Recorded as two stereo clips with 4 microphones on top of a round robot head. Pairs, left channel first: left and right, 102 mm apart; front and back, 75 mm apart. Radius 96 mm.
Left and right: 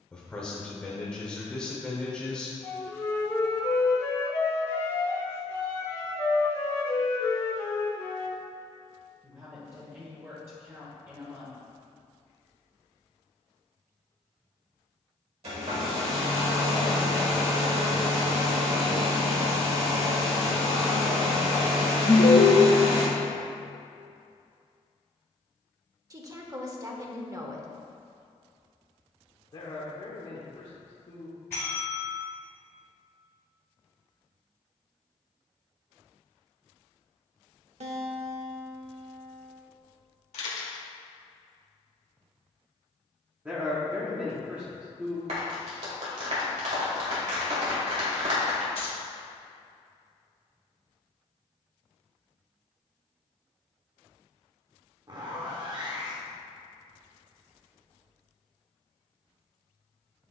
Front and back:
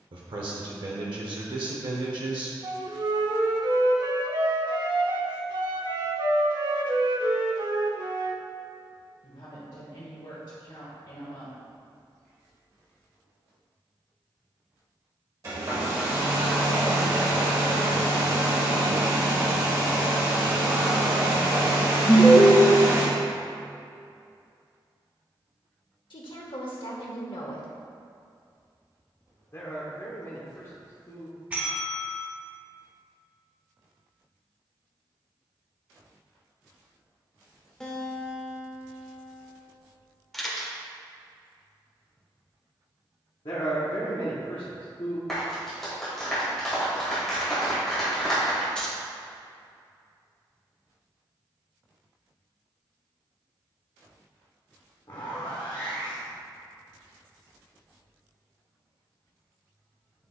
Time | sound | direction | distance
0.1 | a man speaking | 170° left | 0.9 m
2.6 | a flute | 155° left | 0.8 m
9.2 | a woman speaking | 25° right | 1.7 m
15.4 | a hair dryer | 130° right | 1.6 m
22.1 | an alarm | 95° left | 1.2 m
26.1 | a woman speaking | 35° right | 0.9 m
29.5 | a man speaking | 50° left | 1.0 m
31.5 | a bell | 115° left | 2 m
37.8 | a guitar | 80° right | 0.8 m
40.3 | a camera shutter | 85° left | 1.5 m
43.5 | a man speaking | 15° right | 1.0 m
45.3 | a clap | 85° right | 2 m
48.8 | keys jangling | 75° left | 1.1 m
55.1 | a zipper | 45° right | 1.1 m